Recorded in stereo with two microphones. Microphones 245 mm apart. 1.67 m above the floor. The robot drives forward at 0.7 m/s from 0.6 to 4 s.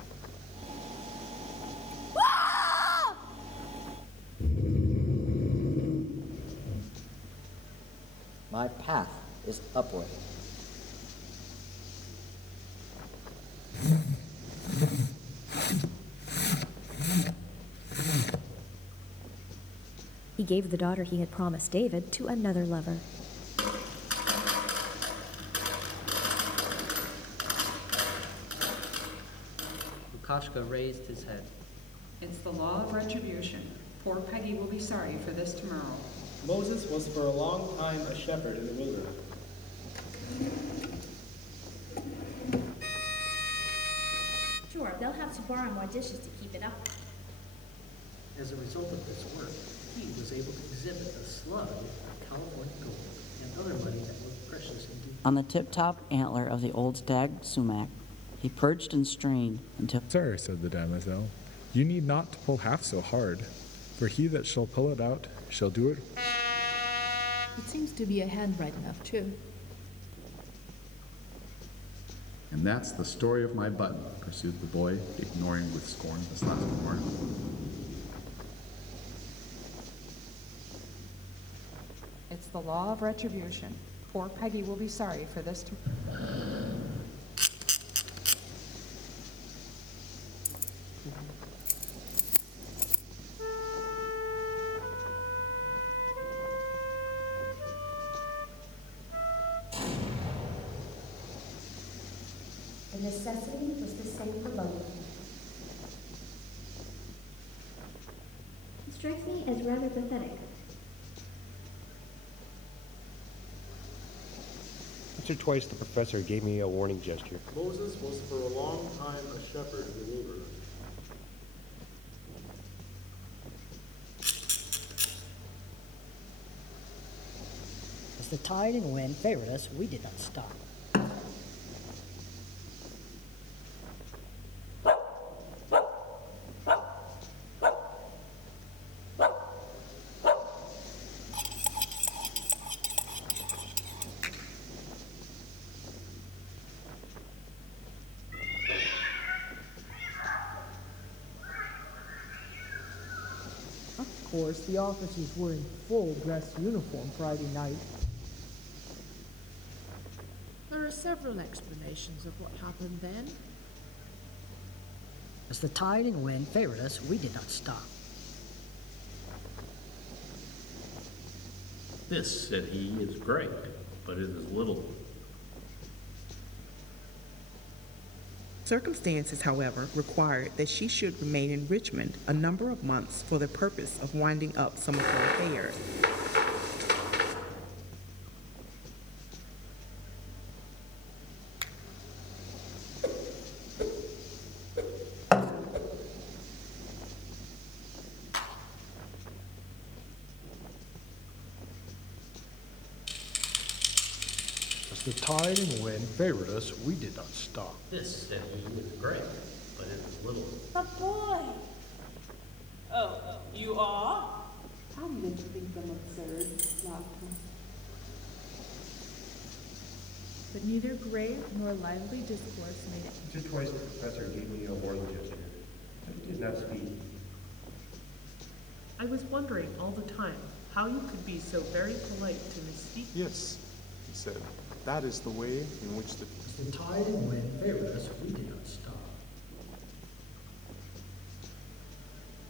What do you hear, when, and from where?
2.1 s a scream: 10° left (ahead or behind), 1.7 m; by 3.2 s 15° left (ahead or behind), 0.9 m
4.4 s snoring: 35° left (ahead or behind), 2 m
8.5 s a man speaking: 20° right (ahead or behind), 1.6 m
13.7 s a whoosh: 45° left (ahead or behind), 1.0 m
20.4 s a woman speaking: 10° left (ahead or behind), 0.9 m
23.6 s a dropped coin: 70° right (ahead or behind), 8 m
30.1 s a man speaking: 70° left (ahead or behind), 2 m
32.2 s a woman speaking: 75° right (ahead or behind), 4.5 m
36.4 s a man speaking: 30° left (ahead or behind), 4 m
40.0 s a drawer: 40° left (ahead or behind), 1.4 m
42.8 s a violin: 40° right (ahead or behind), 1.0 m
44.7 s a woman speaking: 40° right (ahead or behind), 4 m
46.9 s a finger snap: 35° left (ahead or behind), 6.5 m
48.4 s a man speaking: 75° left (ahead or behind), 4.5 m
55.2 s a man speaking: 20° left (ahead or behind), 0.6 m
60.1 s a man speaking: 45° left (ahead or behind), 0.5 m
66.2 s a trumpet: 40° right (ahead or behind), 2.5 m
67.6 s a woman speaking: 35° left (ahead or behind), 1.4 m
72.5 s a man speaking: 70° left (ahead or behind), 1.3 m
76.4 s an explosion: 5° right (ahead or behind), 9.5 m
82.3 s a woman speaking: 15° right (ahead or behind), 1.8 m
85.9 s breathing: 65° right (ahead or behind), 4.5 m
87.4 s a camera shutter: 70° right (ahead or behind), 1.0 m
90.5 s keys jangling: 35° left (ahead or behind), 0.6 m
93.4 s a flute: 65° right (ahead or behind), 1.2 m
99.7 s an explosion: 25° right (ahead or behind), 6.5 m
102.9 s a woman speaking: 10° left (ahead or behind), 7.5 m
108.9 s a woman speaking: 50° left (ahead or behind), 3 m
115.2 s a man speaking: 30° left (ahead or behind), 0.7 m
117.5 s a man speaking: 20° left (ahead or behind), 4.5 m
124.2 s a camera shutter: 80° right, 4.5 m
128.2 s a man speaking: 30° left (ahead or behind), 0.9 m
130.9 s a thud: 40° left (ahead or behind), 2 m
134.8 s a dog barking: 50° left (ahead or behind), 1.7 m
141.3 s cutlery clinking: 30° right (ahead or behind), 1.6 m
144.2 s a finger snap: 10° left (ahead or behind), 9 m
148.3 s a cat meowing: 50° left (ahead or behind), 4 m
154.0 s a woman speaking: 15° left (ahead or behind), 1.1 m
158.0 s a thud: 20° right (ahead or behind), 1.7 m
160.7 s a woman speaking: 60° right (ahead or behind), 1.5 m
165.5 s a man speaking: 85° left, 0.8 m
172.1 s a man speaking: 60° left (ahead or behind), 3 m
178.7 s a woman speaking: 45° right (ahead or behind), 0.7 m
184.9 s a crack: 45° right (ahead or behind), 3.5 m
191.6 s a finger snap: 20° right (ahead or behind), 1.8 m
193.0 s a whoosh: 50° right (ahead or behind), 3 m
195.3 s a thud: centre (ahead or behind), 2.5 m
198.3 s a clap: 60° left (ahead or behind), 4 m
203.1 s typing on a keyboard: centre (ahead or behind), 7 m
204.9 s a man speaking: 5° left (ahead or behind), 1.3 m
207.9 s a man speaking: 85° right, 6 m
210.8 s laughter: 20° right (ahead or behind), 4 m
214.9 s a woman speaking: 5° right (ahead or behind), 3.5 m
216.3 s keys jangling: 65° right (ahead or behind), 5.5 m
220.5 s a woman speaking: 50° left (ahead or behind), 2.5 m
223.2 s a man speaking: 45° left (ahead or behind), 9.5 m
229.0 s a woman speaking: 75° right (ahead or behind), 3 m
233.1 s a man speaking: 15° left (ahead or behind), 1.6 m
236.4 s a man speaking: 90° left, 6.5 m